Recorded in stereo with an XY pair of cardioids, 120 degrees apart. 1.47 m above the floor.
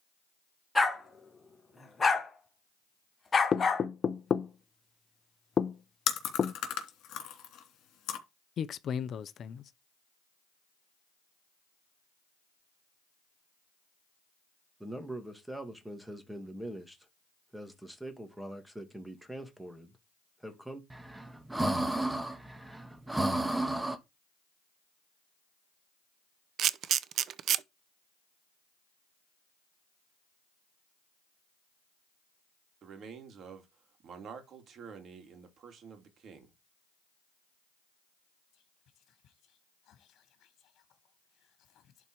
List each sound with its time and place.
0.8 s a dog barking: 10° left, 4 m; by 3.9 s 30° left, 2.5 m
3.5 s knocking: 35° left, 0.6 m
6.1 s chewing: 65° left, 3 m
8.6 s a man speaking: 45° left, 0.7 m
14.8 s a man speaking: 5° right, 2 m
20.9 s breathing: 10° right, 1.3 m
26.6 s a camera shutter: 60° right, 0.6 m
32.8 s a man speaking: 50° right, 3 m
38.5 s whispering: 65° left, 1.9 m